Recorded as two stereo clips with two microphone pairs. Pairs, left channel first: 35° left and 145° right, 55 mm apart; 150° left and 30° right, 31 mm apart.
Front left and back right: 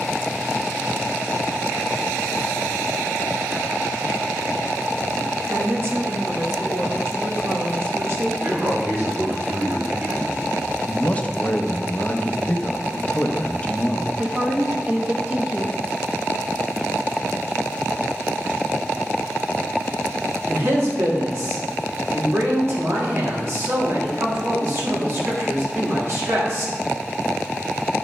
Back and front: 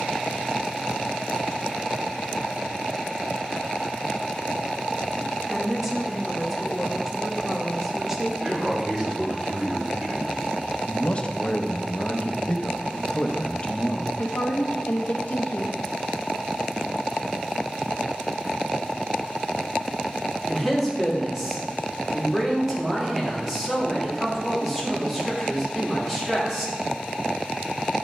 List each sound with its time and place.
5.5 s a woman speaking: 105° right, 1.6 m
8.4 s a man speaking: 100° right, 3.5 m
10.8 s a man speaking: 100° left, 0.8 m
14.2 s a woman speaking: 155° left, 1.1 m
20.5 s a man speaking: 110° right, 3 m